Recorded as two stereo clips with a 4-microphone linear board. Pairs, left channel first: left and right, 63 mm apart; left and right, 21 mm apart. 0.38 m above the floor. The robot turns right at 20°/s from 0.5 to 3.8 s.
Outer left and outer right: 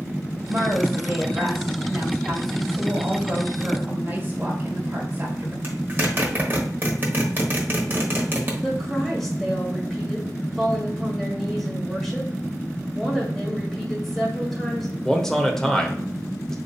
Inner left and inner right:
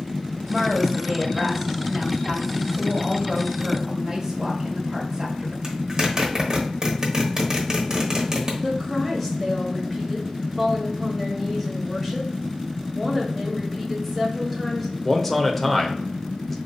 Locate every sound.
0.5 s a woman speaking: 135° right, 1.7 m; by 5.5 s 70° right, 1.7 m
5.6 s a zipper: 35° right (ahead or behind), 1.2 m
8.6 s a woman speaking: 10° left (ahead or behind), 1.2 m
15.0 s a man speaking: 5° left (ahead or behind), 0.8 m